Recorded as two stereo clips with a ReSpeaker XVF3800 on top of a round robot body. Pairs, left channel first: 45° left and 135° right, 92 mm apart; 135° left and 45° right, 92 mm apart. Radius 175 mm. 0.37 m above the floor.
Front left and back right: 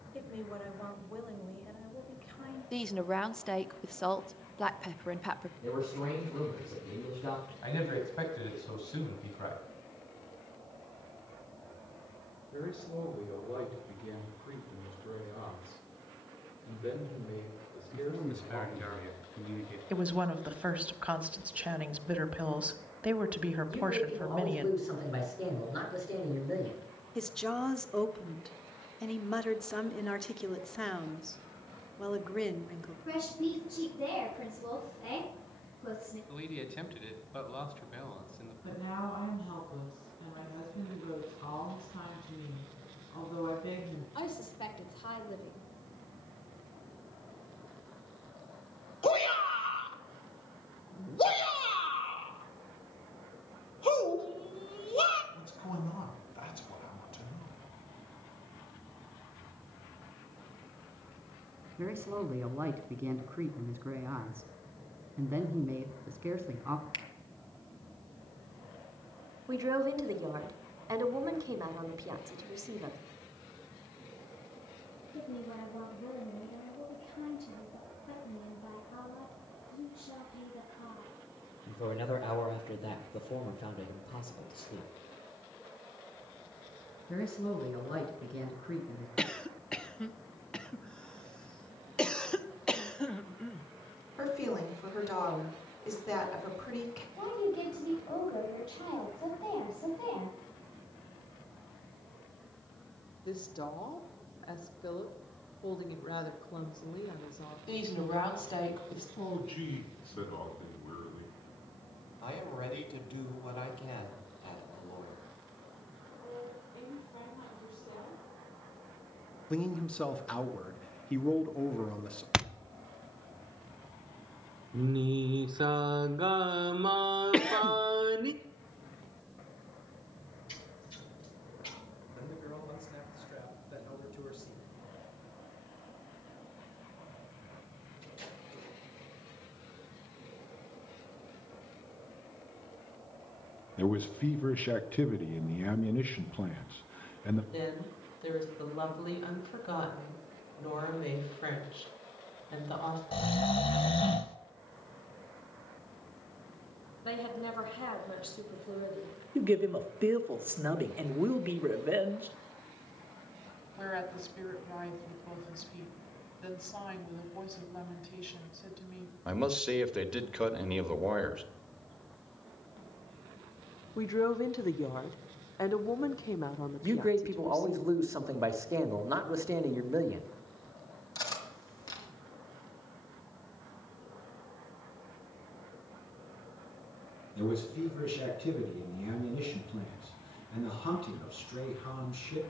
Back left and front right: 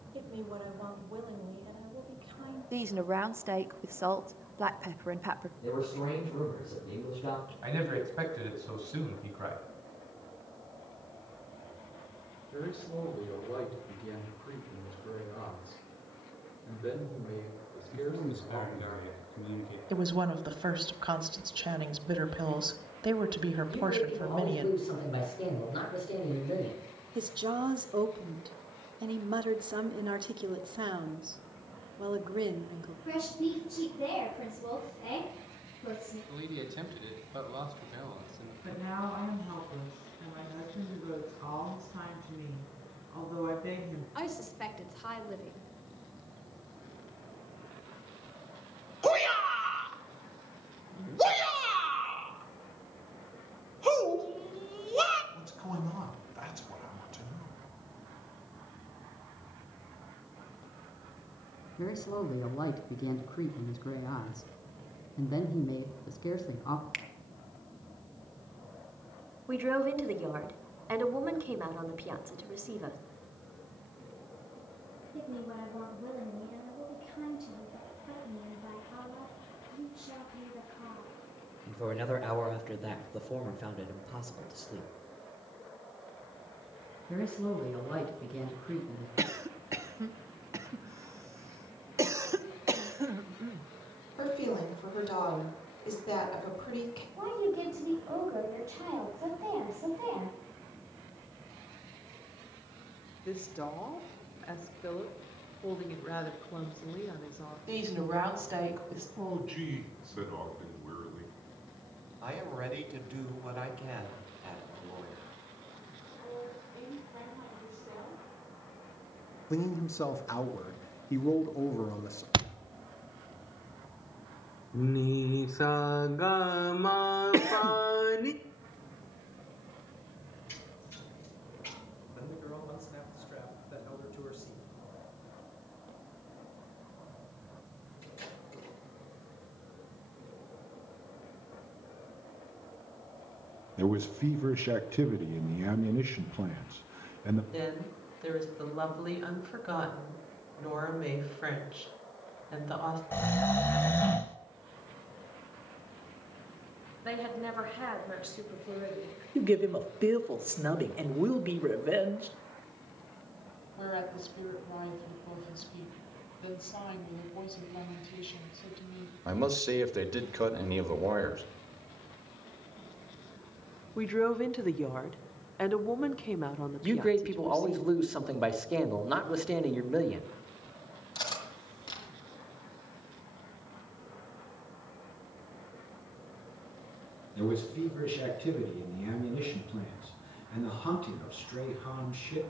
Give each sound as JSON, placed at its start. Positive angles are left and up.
{"t": 0.1, "sound": "a woman speaking", "azimuth_deg": -20, "distance_m": 1.8}
{"t": 2.7, "sound": "a woman speaking", "azimuth_deg": -35, "distance_m": 0.8}
{"t": 5.6, "sound": "a man speaking", "azimuth_deg": 90, "distance_m": 5.0}
{"t": 7.6, "sound": "a man speaking", "azimuth_deg": 10, "distance_m": 4.0}
{"t": 12.5, "sound": "a man speaking", "azimuth_deg": 60, "distance_m": 9.5}
{"t": 17.9, "sound": "a man speaking", "azimuth_deg": 120, "distance_m": 4.5}
{"t": 19.9, "sound": "a woman speaking", "azimuth_deg": -60, "distance_m": 1.3}
{"t": 23.7, "sound": "a man speaking", "azimuth_deg": 100, "distance_m": 6.0}
{"t": 27.1, "sound": "a woman speaking", "azimuth_deg": -40, "distance_m": 1.2}
{"t": 33.0, "sound": "a woman speaking", "azimuth_deg": 80, "distance_m": 7.0}
{"t": 36.3, "sound": "a man speaking", "azimuth_deg": -30, "distance_m": 1.9}
{"t": 38.6, "sound": "a woman speaking", "azimuth_deg": 10, "distance_m": 6.0}
{"t": 44.1, "sound": "a woman speaking", "azimuth_deg": 45, "distance_m": 2.0}
{"t": 49.0, "sound": "a shout", "azimuth_deg": 45, "distance_m": 2.0}
{"t": 55.3, "sound": "a man speaking", "azimuth_deg": 40, "distance_m": 4.5}
{"t": 61.8, "sound": "a man speaking", "azimuth_deg": 155, "distance_m": 1.7}
{"t": 66.9, "sound": "a finger snap", "azimuth_deg": 45, "distance_m": 1.5}
{"t": 69.5, "sound": "a woman speaking", "azimuth_deg": -100, "distance_m": 1.8}
{"t": 75.1, "sound": "a woman speaking", "azimuth_deg": 40, "distance_m": 7.0}
{"t": 81.7, "sound": "a man speaking", "azimuth_deg": 45, "distance_m": 1.7}
{"t": 87.1, "sound": "a man speaking", "azimuth_deg": 55, "distance_m": 5.5}
{"t": 89.2, "sound": "a cough", "azimuth_deg": -30, "distance_m": 0.9}
{"t": 94.2, "sound": "a woman speaking", "azimuth_deg": 100, "distance_m": 5.0}
{"t": 97.2, "sound": "a woman speaking", "azimuth_deg": 10, "distance_m": 4.0}
{"t": 103.2, "sound": "a woman speaking", "azimuth_deg": 65, "distance_m": 1.3}
{"t": 107.7, "sound": "a woman speaking", "azimuth_deg": 20, "distance_m": 3.5}
{"t": 109.2, "sound": "a man speaking", "azimuth_deg": 35, "distance_m": 3.5}
{"t": 112.2, "sound": "a man speaking", "azimuth_deg": 30, "distance_m": 3.5}
{"t": 116.2, "sound": "a woman speaking", "azimuth_deg": 15, "distance_m": 4.0}
{"t": 119.5, "sound": "a man speaking", "azimuth_deg": 115, "distance_m": 1.1}
{"t": 122.3, "sound": "a thud", "azimuth_deg": -55, "distance_m": 0.5}
{"t": 124.7, "sound": "singing", "azimuth_deg": -170, "distance_m": 0.7}
{"t": 127.3, "sound": "a cough", "azimuth_deg": -25, "distance_m": 0.9}
{"t": 130.5, "sound": "a splash", "azimuth_deg": 70, "distance_m": 9.5}
{"t": 132.2, "sound": "a man speaking", "azimuth_deg": 70, "distance_m": 5.0}
{"t": 138.0, "sound": "tape being pulled", "azimuth_deg": 70, "distance_m": 9.0}
{"t": 143.8, "sound": "a man speaking", "azimuth_deg": -15, "distance_m": 0.9}
{"t": 147.5, "sound": "a woman speaking", "azimuth_deg": 35, "distance_m": 4.0}
{"t": 153.1, "sound": "snoring", "azimuth_deg": 65, "distance_m": 0.6}
{"t": 157.0, "sound": "a woman speaking", "azimuth_deg": 25, "distance_m": 3.5}
{"t": 159.3, "sound": "a man speaking", "azimuth_deg": -90, "distance_m": 1.5}
{"t": 163.8, "sound": "a woman speaking", "azimuth_deg": 120, "distance_m": 3.0}
{"t": 169.2, "sound": "a man speaking", "azimuth_deg": -60, "distance_m": 1.6}
{"t": 174.0, "sound": "a woman speaking", "azimuth_deg": 60, "distance_m": 1.0}
{"t": 176.8, "sound": "a man speaking", "azimuth_deg": -120, "distance_m": 1.6}
{"t": 181.2, "sound": "cutlery clinking", "azimuth_deg": 90, "distance_m": 2.0}
{"t": 187.3, "sound": "a man speaking", "azimuth_deg": 65, "distance_m": 7.5}